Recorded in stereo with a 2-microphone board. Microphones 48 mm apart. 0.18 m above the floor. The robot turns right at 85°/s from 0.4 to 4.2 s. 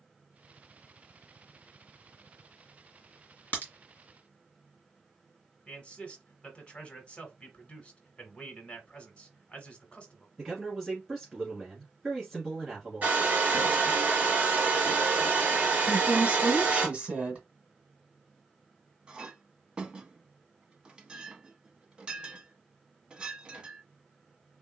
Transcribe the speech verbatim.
They insist that the treasure itself be produced and weighed in their presence, as is the custom of... The governor was a brisk little man, very simple and affable. You've been asleep, she said.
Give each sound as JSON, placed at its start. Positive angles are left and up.
{"t": 3.5, "sound": "a crack", "side_deg": 40, "distance_m": 1.9}
{"t": 5.7, "sound": "a man speaking", "side_deg": 20, "distance_m": 1.0}
{"t": 10.4, "sound": "a man speaking", "side_deg": 0, "distance_m": 1.9}
{"t": 13.0, "sound": "a hair dryer", "side_deg": -30, "distance_m": 2.0}
{"t": 15.9, "sound": "a woman speaking", "side_deg": -30, "distance_m": 1.5}
{"t": 19.1, "sound": "a clink", "side_deg": -20, "distance_m": 0.7}